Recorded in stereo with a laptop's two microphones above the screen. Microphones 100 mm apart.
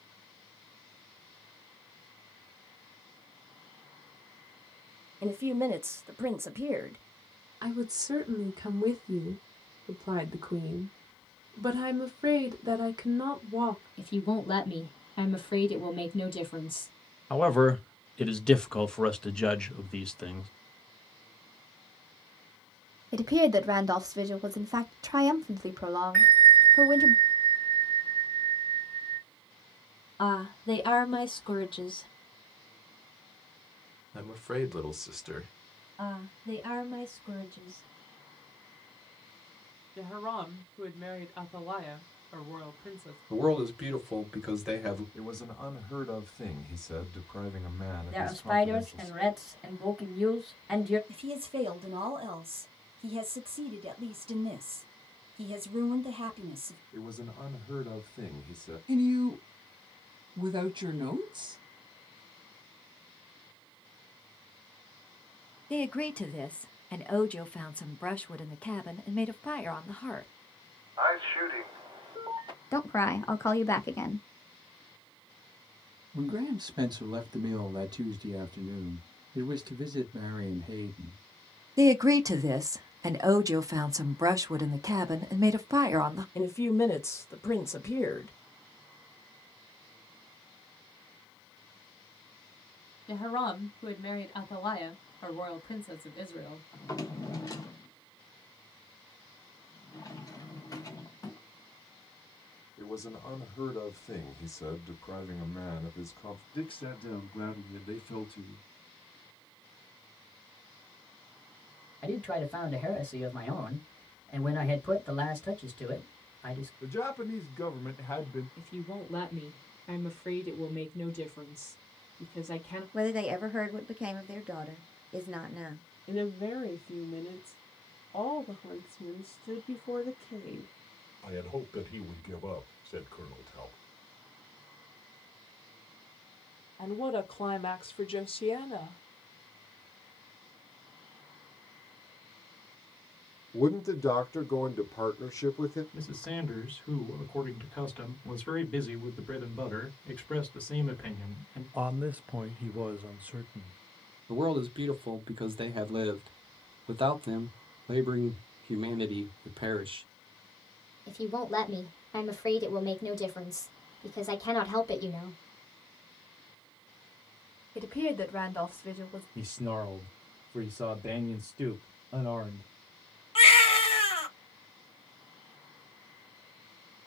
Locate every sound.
5.2 s a woman speaking: 25° right (ahead or behind), 0.6 m
7.6 s a woman speaking: 40° right (ahead or behind), 0.9 m
14.0 s a woman speaking: 55° left (ahead or behind), 1.2 m
17.3 s a man speaking: 10° left (ahead or behind), 0.7 m
23.1 s a woman speaking: 35° right (ahead or behind), 0.7 m
26.1 s a bell: 5° left (ahead or behind), 1.6 m
30.2 s a woman speaking: 55° left (ahead or behind), 0.9 m
34.1 s a man speaking: 5° right (ahead or behind), 0.6 m
36.0 s a woman speaking: 20° right (ahead or behind), 1.2 m
40.0 s a woman speaking: centre (ahead or behind), 0.6 m
43.3 s a man speaking: 5° right (ahead or behind), 0.8 m
45.1 s a man speaking: 10° left (ahead or behind), 1.7 m
48.1 s a woman speaking: 5° right (ahead or behind), 1.4 m
51.1 s a woman speaking: 70° right (ahead or behind), 0.8 m
56.9 s a man speaking: 45° left (ahead or behind), 1.4 m
58.9 s a woman speaking: 50° right (ahead or behind), 0.8 m
65.7 s a woman speaking: 15° left (ahead or behind), 0.6 m
71.0 s a man speaking: 45° right (ahead or behind), 1.0 m
72.7 s a woman speaking: 30° left (ahead or behind), 0.6 m
76.1 s a man speaking: 45° right (ahead or behind), 0.7 m
81.8 s a woman speaking: 35° right (ahead or behind), 0.7 m
86.3 s a woman speaking: 25° left (ahead or behind), 0.7 m
93.1 s a woman speaking: 55° left (ahead or behind), 1.3 m
96.7 s a drawer: 35° left (ahead or behind), 0.5 m
102.8 s a man speaking: 30° left (ahead or behind), 1.3 m
106.5 s a man speaking: 60° left (ahead or behind), 1.3 m
112.0 s a man speaking: 15° left (ahead or behind), 1.5 m
116.8 s a man speaking: 25° left (ahead or behind), 0.6 m
118.6 s a woman speaking: 20° left (ahead or behind), 1.2 m
122.9 s a woman speaking: 10° right (ahead or behind), 0.7 m
126.1 s a woman speaking: 75° left (ahead or behind), 1.1 m
131.2 s a man speaking: 40° left (ahead or behind), 1.3 m
136.8 s a woman speaking: 65° left (ahead or behind), 0.6 m
143.5 s a man speaking: 30° left (ahead or behind), 0.6 m
145.9 s a man speaking: 15° left (ahead or behind), 1.7 m
151.7 s a man speaking: 15° right (ahead or behind), 0.6 m
154.3 s a man speaking: 60° right (ahead or behind), 0.7 m
161.1 s a woman speaking: 35° left (ahead or behind), 1.3 m
167.8 s a woman speaking: 20° left (ahead or behind), 1.3 m
169.3 s a man speaking: 20° right (ahead or behind), 0.8 m
173.3 s a baby crying: 70° left (ahead or behind), 1.4 m